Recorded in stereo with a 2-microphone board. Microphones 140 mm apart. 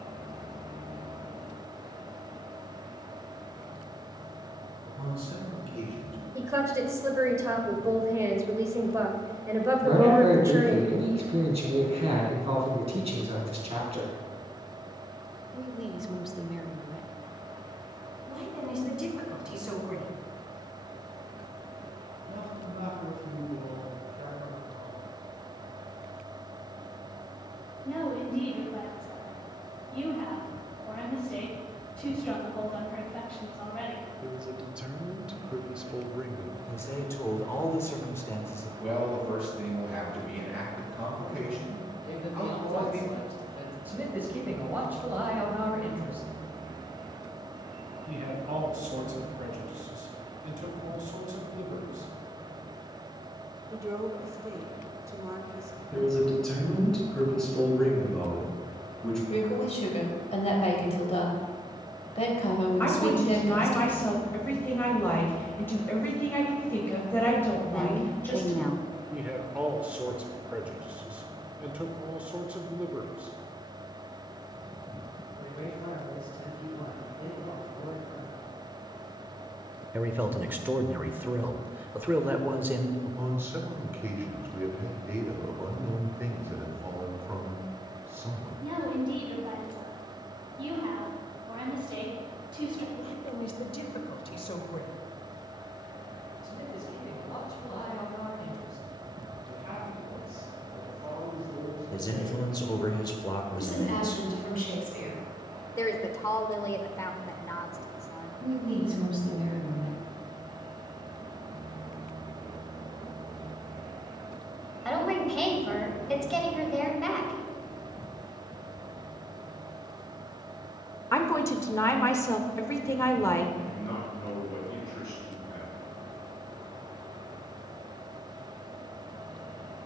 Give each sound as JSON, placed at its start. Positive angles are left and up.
{"t": 4.9, "sound": "a man speaking", "side_deg": -45, "distance_m": 4.5}
{"t": 6.3, "sound": "a woman speaking", "side_deg": -20, "distance_m": 1.5}
{"t": 9.8, "sound": "a man speaking", "side_deg": -45, "distance_m": 3.5}
{"t": 15.5, "sound": "a woman speaking", "side_deg": -5, "distance_m": 0.8}
{"t": 18.3, "sound": "a woman speaking", "side_deg": -5, "distance_m": 3.0}
{"t": 22.3, "sound": "a man speaking", "side_deg": -60, "distance_m": 3.5}
{"t": 27.8, "sound": "a woman speaking", "side_deg": 10, "distance_m": 1.8}
{"t": 34.2, "sound": "a man speaking", "side_deg": -5, "distance_m": 0.9}
{"t": 36.7, "sound": "a man speaking", "side_deg": 20, "distance_m": 1.3}
{"t": 38.8, "sound": "a man speaking", "side_deg": -15, "distance_m": 4.0}
{"t": 42.0, "sound": "a man speaking", "side_deg": 45, "distance_m": 1.7}
{"t": 43.9, "sound": "a man speaking", "side_deg": -15, "distance_m": 2.0}
{"t": 48.1, "sound": "a man speaking", "side_deg": -65, "distance_m": 2.5}
{"t": 53.7, "sound": "a woman speaking", "side_deg": -20, "distance_m": 0.9}
{"t": 55.9, "sound": "a man speaking", "side_deg": 5, "distance_m": 5.0}
{"t": 59.3, "sound": "a woman speaking", "side_deg": 50, "distance_m": 2.0}
{"t": 62.8, "sound": "a woman speaking", "side_deg": 15, "distance_m": 1.8}
{"t": 67.6, "sound": "a woman speaking", "side_deg": 5, "distance_m": 0.8}
{"t": 69.1, "sound": "a man speaking", "side_deg": -10, "distance_m": 0.8}
{"t": 75.4, "sound": "a man speaking", "side_deg": 35, "distance_m": 4.5}
{"t": 79.9, "sound": "a man speaking", "side_deg": -15, "distance_m": 0.8}
{"t": 83.0, "sound": "a man speaking", "side_deg": -15, "distance_m": 1.4}
{"t": 88.6, "sound": "a woman speaking", "side_deg": -35, "distance_m": 2.5}
{"t": 92.9, "sound": "a woman speaking", "side_deg": 40, "distance_m": 1.2}
{"t": 96.4, "sound": "a man speaking", "side_deg": 30, "distance_m": 4.0}
{"t": 99.5, "sound": "a man speaking", "side_deg": -35, "distance_m": 3.5}
{"t": 101.9, "sound": "a man speaking", "side_deg": 30, "distance_m": 1.2}
{"t": 103.5, "sound": "a woman speaking", "side_deg": 70, "distance_m": 3.0}
{"t": 105.8, "sound": "a woman speaking", "side_deg": 20, "distance_m": 0.9}
{"t": 108.4, "sound": "a woman speaking", "side_deg": -35, "distance_m": 2.5}
{"t": 114.8, "sound": "a woman speaking", "side_deg": 0, "distance_m": 2.5}
{"t": 121.1, "sound": "a woman speaking", "side_deg": 20, "distance_m": 0.8}
{"t": 123.6, "sound": "a man speaking", "side_deg": 25, "distance_m": 5.0}